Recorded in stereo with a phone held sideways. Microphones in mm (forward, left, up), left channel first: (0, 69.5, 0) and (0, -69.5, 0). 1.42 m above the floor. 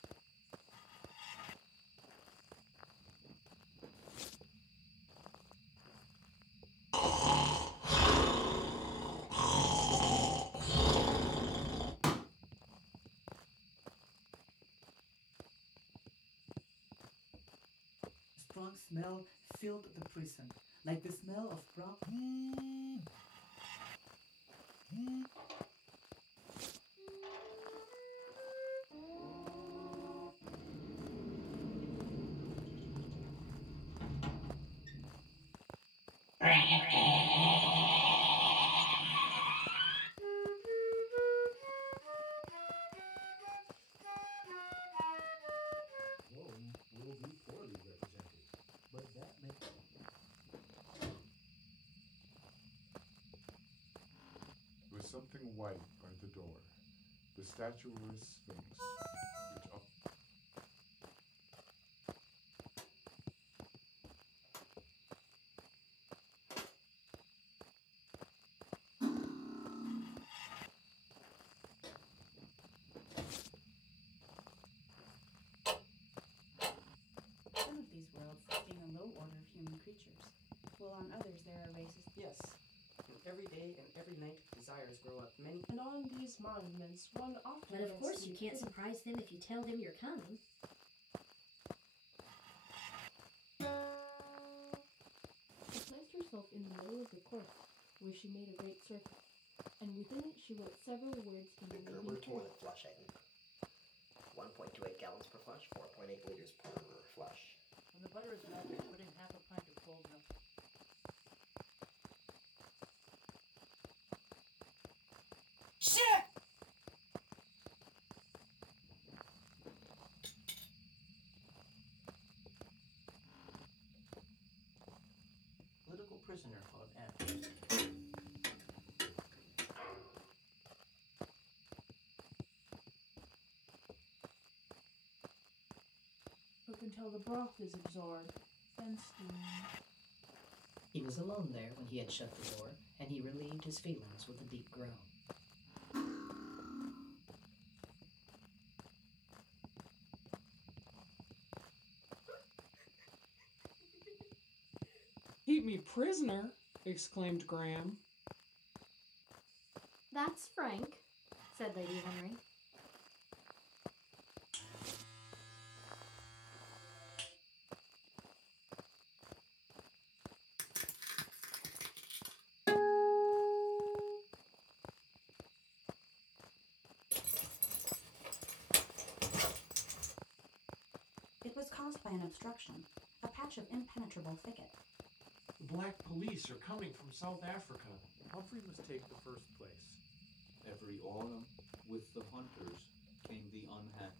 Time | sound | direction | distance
6.9 | snoring | 25° left (ahead or behind) | 0.6 m
12.0 | a pop | centre (ahead or behind) | 0.6 m
18.4 | a man speaking | 80° left | 0.9 m
22.0 | a phone buzzing | 60° left (ahead or behind) | 0.5 m
25.4 | a drawer | 35° right (ahead or behind) | 1.1 m
27.0 | a flute | 70° left (ahead or behind) | 0.9 m
28.9 | singing | 55° left (ahead or behind) | 0.9 m
30.4 | a sliding door | 50° left (ahead or behind) | 0.8 m
36.4 | a scream | 50° left (ahead or behind) | 1.6 m
40.2 | a flute | 70° right (ahead or behind) | 0.5 m
46.3 | a man speaking | 25° left (ahead or behind) | 1.9 m
49.6 | a microwave | 30° left (ahead or behind) | 0.7 m
54.9 | a man speaking | 10° right (ahead or behind) | 0.7 m
58.8 | a ringtone | 20° right (ahead or behind) | 0.6 m
62.8 | a drawer | 20° left (ahead or behind) | 1.2 m
69.0 | cutlery clinking | 30° right (ahead or behind) | 0.7 m
71.8 | a microwave | 30° left (ahead or behind) | 0.5 m
75.7 | ticking | centre (ahead or behind) | 0.9 m
77.6 | a woman speaking | 45° left (ahead or behind) | 1.2 m
82.2 | a man speaking | 75° left (ahead or behind) | 1.1 m
85.7 | a woman speaking | 70° left (ahead or behind) | 1.9 m
87.7 | a woman speaking | 85° left | 1.4 m
93.6 | a guitar | 45° left (ahead or behind) | 1.3 m
95.7 | a woman speaking | 40° left (ahead or behind) | 0.6 m
101.7 | a toilet flushing | 5° left (ahead or behind) | 0.5 m
107.9 | a man speaking | 15° left (ahead or behind) | 1.3 m
110.3 | a whoosh | 80° left | 1.4 m
115.8 | a shout | 40° right (ahead or behind) | 0.6 m
120.2 | a dropped coin | 10° left (ahead or behind) | 1.0 m
125.9 | a man speaking | 75° left (ahead or behind) | 1.7 m
127.2 | a thud | 20° right (ahead or behind) | 0.9 m
129.8 | a clunk | 5° left (ahead or behind) | 1.0 m
136.7 | a woman speaking | 20° left (ahead or behind) | 1.4 m
140.9 | a man speaking | 45° left (ahead or behind) | 1.2 m
145.9 | cutlery clinking | 10° left (ahead or behind) | 1.0 m
152.3 | a giggle | 25° left (ahead or behind) | 2 m
155.5 | a woman speaking | 50° left (ahead or behind) | 0.5 m
160.1 | a woman speaking | 5° left (ahead or behind) | 0.8 m
164.5 | a buzzer | centre (ahead or behind) | 1.1 m
170.6 | a crack | 30° right (ahead or behind) | 0.7 m
172.7 | a guitar | 25° left (ahead or behind) | 1.8 m
177.1 | a zipper | 60° right (ahead or behind) | 0.8 m
181.4 | a woman speaking | 65° left (ahead or behind) | 1.1 m
185.6 | a man speaking | 70° left (ahead or behind) | 2.0 m
188.3 | a man speaking | 15° left (ahead or behind) | 0.6 m
190.6 | a man speaking | 50° left (ahead or behind) | 1.0 m